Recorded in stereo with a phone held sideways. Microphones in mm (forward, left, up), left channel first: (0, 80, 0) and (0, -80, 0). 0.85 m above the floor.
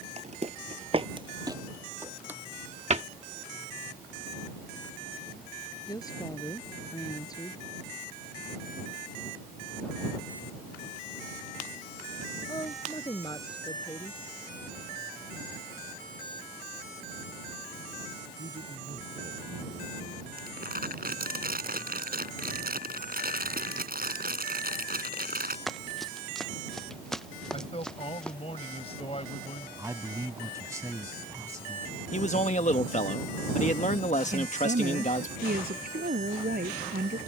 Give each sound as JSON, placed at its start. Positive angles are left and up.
{"t": 0.2, "sound": "footsteps", "side_deg": -45}
{"t": 2.9, "sound": "a cupboard door", "side_deg": -45}
{"t": 5.9, "sound": "a woman speaking", "side_deg": 25}
{"t": 12.5, "sound": "a woman speaking", "side_deg": 25}
{"t": 18.4, "sound": "a man speaking", "side_deg": -90}
{"t": 20.4, "sound": "crumpling", "side_deg": -70}
{"t": 25.7, "sound": "running footsteps", "side_deg": 0}
{"t": 27.5, "sound": "a man speaking", "side_deg": 40}
{"t": 29.8, "sound": "a man speaking", "side_deg": -20}
{"t": 32.1, "sound": "a man speaking", "side_deg": 50}
{"t": 34.3, "sound": "a woman speaking", "side_deg": -80}